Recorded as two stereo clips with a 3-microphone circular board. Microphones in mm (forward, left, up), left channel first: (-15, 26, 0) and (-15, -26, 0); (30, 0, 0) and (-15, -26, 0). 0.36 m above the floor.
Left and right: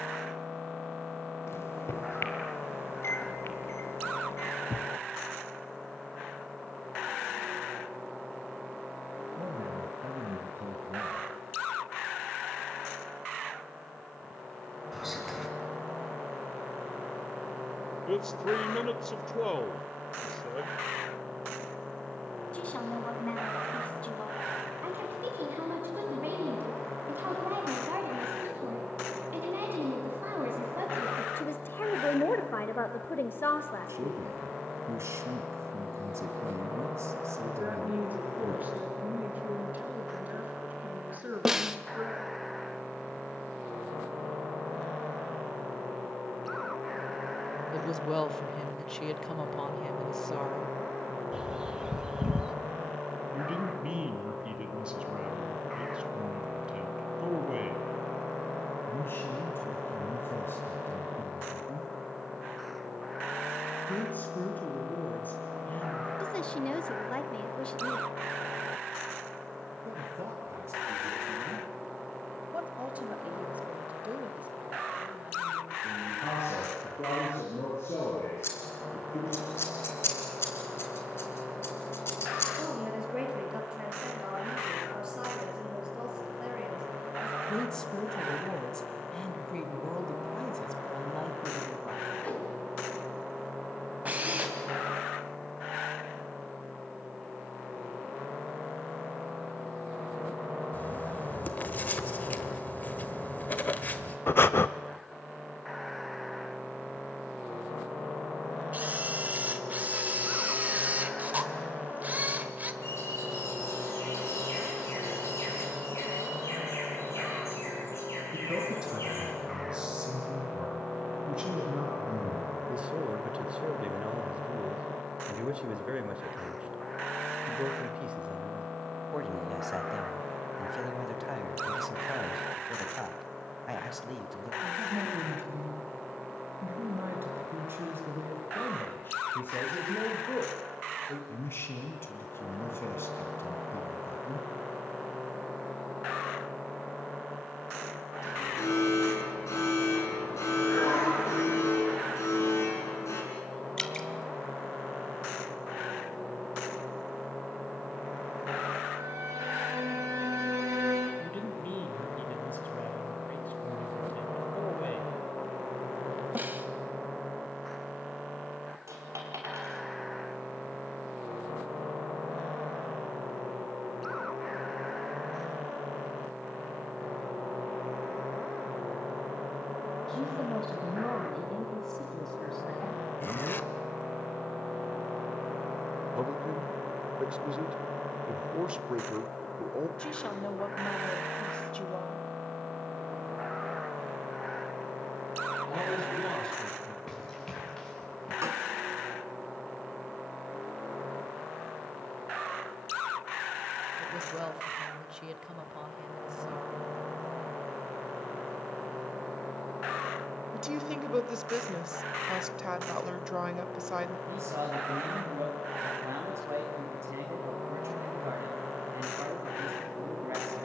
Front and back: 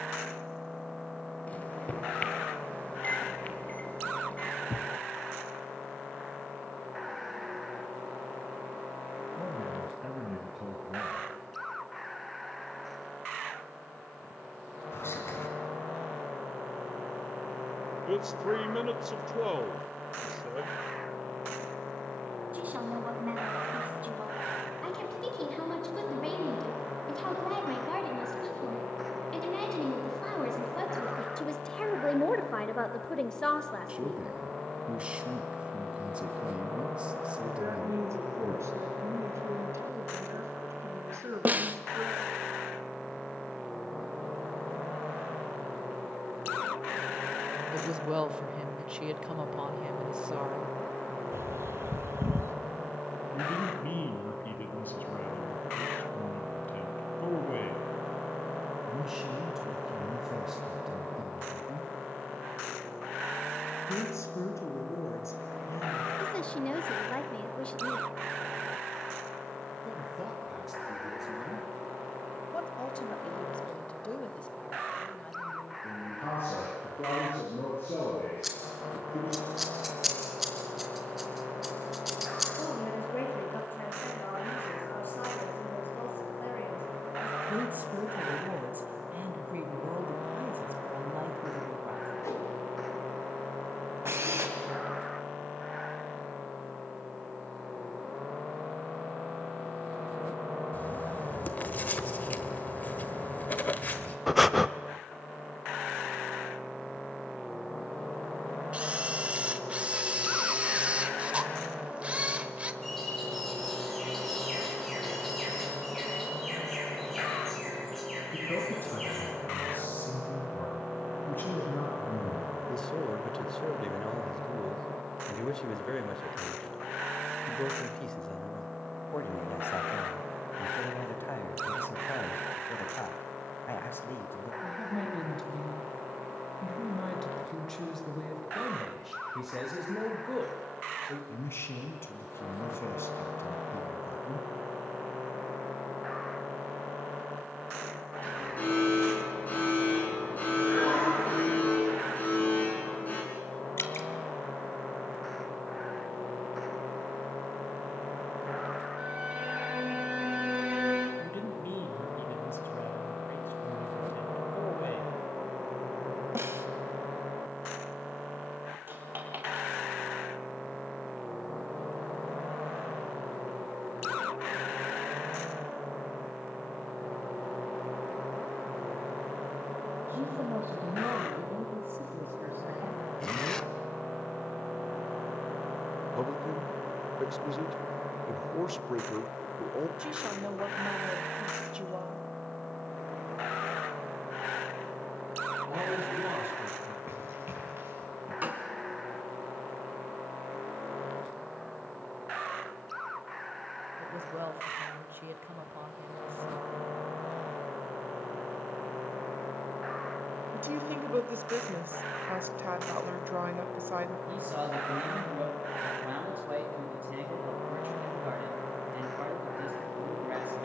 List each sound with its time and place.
1.5 s a microwave: 85° left, 2.0 m
4.7 s a thud: 60° left, 0.7 m
9.4 s a man speaking: 65° right, 2 m
14.9 s whispering: straight ahead, 3 m
18.1 s a man speaking: 160° left, 1.0 m
22.5 s a woman speaking: 155° left, 3.5 m
24.8 s a woman speaking: 50° right, 3 m
31.4 s a woman speaking: 105° left, 1.2 m
33.9 s a man speaking: 85° right, 2.5 m
37.6 s a woman speaking: 140° right, 5 m
41.5 s a snare drum: 155° right, 1.0 m
47.7 s a woman speaking: 165° left, 0.9 m
51.3 s a bird: 160° right, 1.4 m
53.3 s a man speaking: 20° right, 2.5 m
58.9 s a man speaking: 130° left, 2 m
63.9 s a woman speaking: 40° left, 4 m
66.2 s a woman speaking: 60° left, 0.8 m
69.8 s a man speaking: 60° right, 5 m
72.5 s a woman speaking: 35° right, 1.7 m
75.8 s a man speaking: 70° left, 8.5 m
78.4 s scissors: 125° left, 3 m
82.6 s a woman speaking: 15° right, 6 m
87.5 s a woman speaking: 170° left, 2 m
92.2 s a whoosh: 35° left, 4 m
94.0 s a drill: 140° right, 3 m
100.7 s writing: 60° left, 1.4 m
104.3 s breathing: 125° left, 0.7 m
108.7 s a camera shutter: 110° right, 1.4 m
112.8 s a bird: 115° left, 8.5 m
118.3 s a man speaking: 20° right, 6.5 m
122.7 s a man speaking: 40° right, 1.6 m
129.1 s a man speaking: 5° right, 2.0 m
134.6 s a woman speaking: 50° right, 5.5 m
138.6 s a man speaking: 125° left, 2.5 m
141.3 s a man speaking: 60° left, 3 m
148.2 s an alarm: 85° left, 6.5 m
153.8 s dripping: 15° left, 1.8 m
159.0 s a violin: 80° right, 6 m
161.2 s a man speaking: 50° left, 2 m
166.3 s a snare drum: 130° right, 1.4 m
168.9 s a dropped coin: 105° right, 3.5 m
180.1 s a woman speaking: 175° left, 2.5 m
183.2 s a zipper: 100° left, 0.9 m
186.2 s a man speaking: 75° right, 1.0 m
190.0 s a woman speaking: 155° left, 1.8 m
195.7 s a man speaking: 165° left, 6.5 m
197.1 s running footsteps: 175° left, 7 m; by 198.3 s 170° left, 6 m
198.4 s a gunshot: 95° right, 1.9 m
204.0 s a woman speaking: 155° right, 1.4 m
210.5 s a woman speaking: 155° right, 1.3 m
214.3 s a man speaking: 100° right, 3.5 m